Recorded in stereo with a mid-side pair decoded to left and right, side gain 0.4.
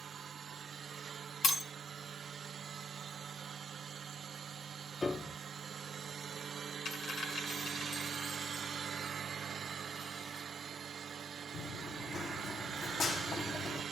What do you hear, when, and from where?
1.4 s breaking glass: 60° left, 4.5 m
5.0 s a piano: 30° left, 0.7 m
6.8 s a dropped coin: 60° left, 4.5 m
11.5 s running footsteps: 50° left, 4 m